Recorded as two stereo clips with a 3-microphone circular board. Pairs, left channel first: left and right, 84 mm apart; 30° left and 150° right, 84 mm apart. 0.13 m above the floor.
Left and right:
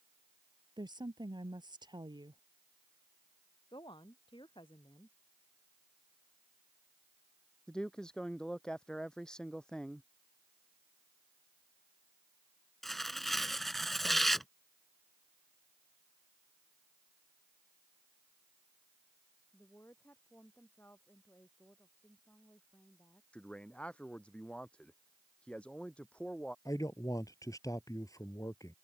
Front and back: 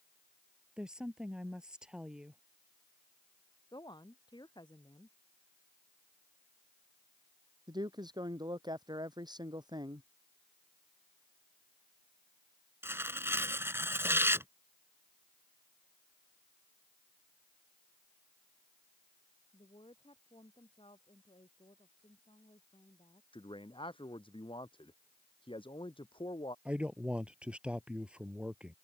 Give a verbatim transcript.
There's something I must tell you. Go on to your cousin, then. The Duke is going to look after every single thing. The words had formed themselves into a sort of sing-song refrain that should rain afterwards be wanted. He has only to pour water. I don't want to stop you from working.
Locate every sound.
0.8 s a woman speaking: 70° right
3.7 s a woman speaking: 65° left
7.7 s a man speaking: 170° left
12.8 s tearing paper: 175° left
19.5 s a woman speaking: 25° left
23.3 s a man speaking: 10° left
26.6 s a man speaking: 135° left